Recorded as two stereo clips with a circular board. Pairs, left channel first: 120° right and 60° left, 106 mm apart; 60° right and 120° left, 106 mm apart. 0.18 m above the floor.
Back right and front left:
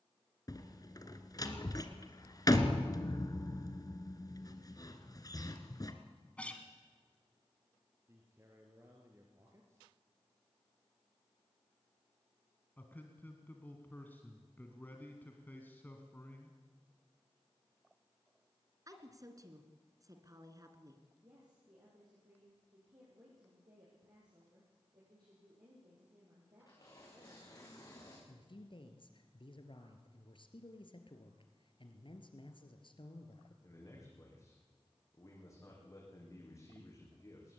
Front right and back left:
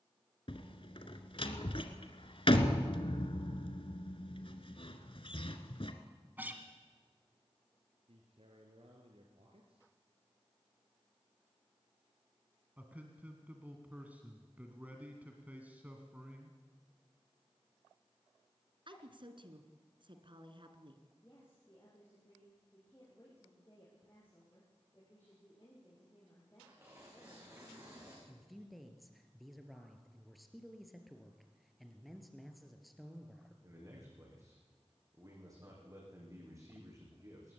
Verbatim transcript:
Do you carry it around in your pockets? A contemptible person, but ready to face suffering. I think so too, said Polly happily. Yes, the others agreed. We can't wait till the day of Passover. If we should do anything to give them back. In three days these arrived and were speedily set to work, and immense masses of stone were hurled. In the next place, we must not let them be receivers of gifts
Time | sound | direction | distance
0.5 | a door slam | 75° right | 1.5 m
6.4 | a guitar | 175° left | 1.8 m
8.1 | a man speaking | 120° left | 3 m
12.8 | a man speaking | 175° right | 1.9 m
18.9 | a woman speaking | 105° left | 2 m
21.2 | a woman speaking | 10° left | 6.5 m
26.7 | tearing paper | 175° right | 8 m
28.3 | a man speaking | 150° right | 3 m
33.6 | a man speaking | straight behind | 9 m